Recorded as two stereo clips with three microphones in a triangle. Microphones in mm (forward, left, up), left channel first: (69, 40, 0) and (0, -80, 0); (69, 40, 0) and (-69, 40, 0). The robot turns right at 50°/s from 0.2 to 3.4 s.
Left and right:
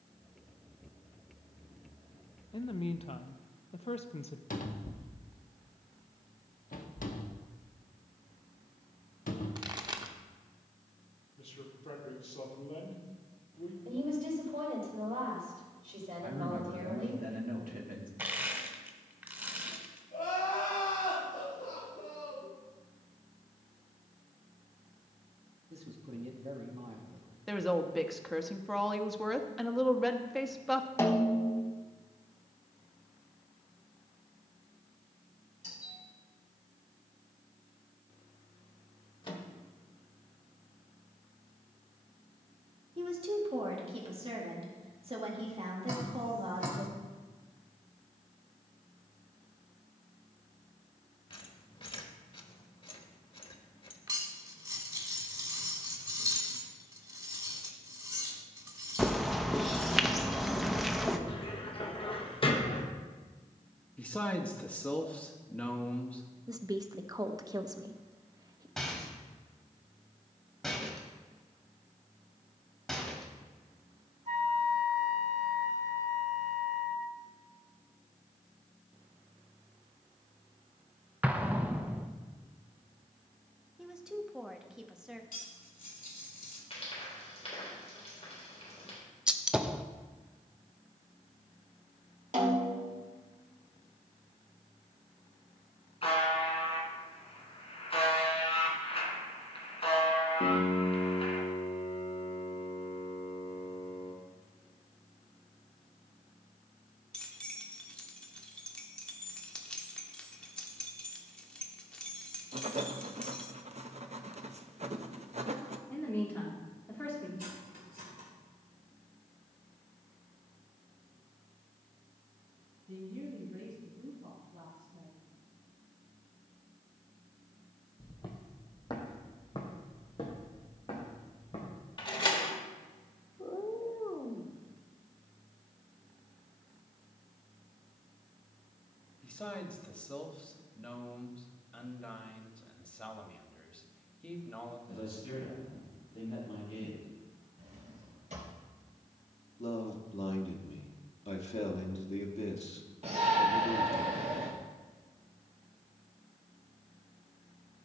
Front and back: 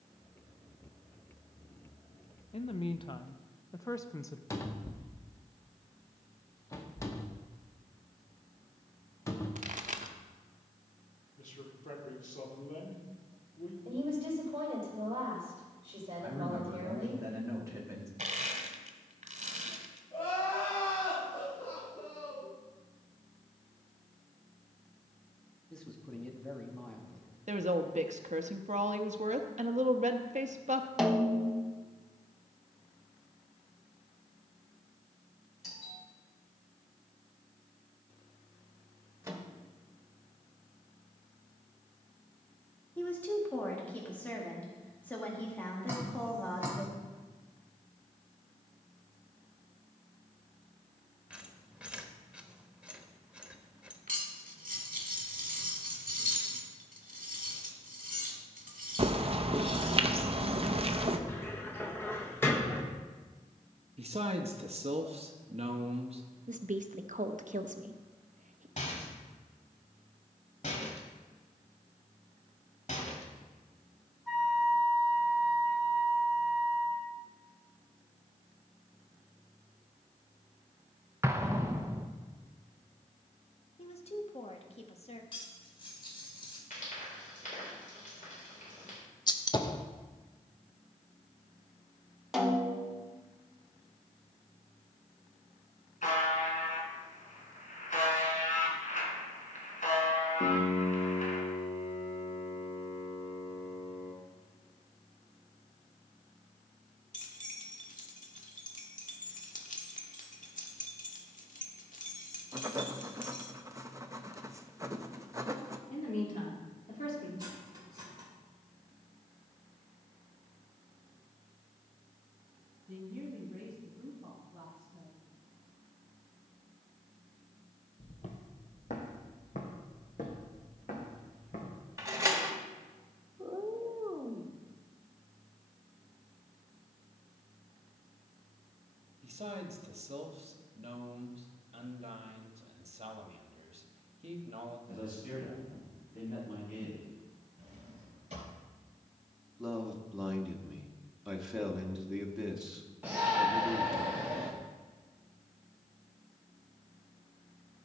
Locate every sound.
2.5 s a woman speaking: 15° left, 0.5 m; by 4.4 s 60° left, 0.5 m
4.5 s a cupboard door: 70° left, 0.8 m
9.6 s a pop: 175° right, 0.7 m
11.4 s a man speaking: 20° left, 2 m
13.8 s a woman speaking: 135° right, 4 m
16.2 s a man speaking: 115° right, 1.2 m
18.2 s crushing: 165° left, 1.4 m
20.1 s crying: 50° left, 5 m
25.7 s a man speaking: 85° right, 1.5 m
27.5 s a woman speaking: 150° left, 0.8 m
31.0 s a snare drum: 95° left, 1.0 m
35.6 s a doorbell: 95° right, 4.5 m
39.2 s a microwave: 110° left, 1.2 m
43.0 s a woman speaking: 80° right, 1.8 m
45.9 s dripping: 110° right, 2.5 m
51.3 s a squeak: 100° left, 0.9 m
54.1 s cutlery clinking: straight behind, 1.6 m
59.0 s a bird: 150° left, 0.6 m
61.3 s a cupboard door: 65° left, 1.1 m
64.0 s a man speaking: 140° left, 0.7 m
66.5 s a woman speaking: straight behind, 0.7 m
68.8 s a rattle: 25° right, 1.6 m
74.3 s a flute: 90° right, 1.5 m
81.2 s an explosion: 175° right, 0.8 m
83.8 s a woman speaking: 35° right, 1.0 m
85.3 s cutlery clinking: 50° left, 1.9 m
86.7 s frying: 20° left, 4 m
89.3 s a gunshot: 40° right, 0.6 m
92.3 s a snare drum: 95° right, 1.8 m
96.0 s a buzzer: 15° left, 2.5 m
100.4 s a piano: 35° left, 1.6 m
107.1 s keys jangling: 25° right, 1.4 m
112.5 s writing: 120° right, 0.6 m
115.9 s a woman speaking: 15° right, 2.5 m
117.4 s cutlery clinking: 120° right, 2.5 m
122.9 s a woman speaking: 100° right, 4.5 m
128.0 s footsteps: 5° left, 1.4 m; by 131.9 s 10° left, 3.5 m
132.0 s a door slam: 110° left, 1.1 m
133.4 s a cat meowing: 115° left, 1.0 m
139.2 s a man speaking: 140° left, 1.1 m
144.9 s a man speaking: 10° left, 4.5 m
147.6 s a drawer: 145° right, 4 m
149.6 s a man speaking: 95° left, 1.0 m
153.0 s a shout: 110° right, 0.9 m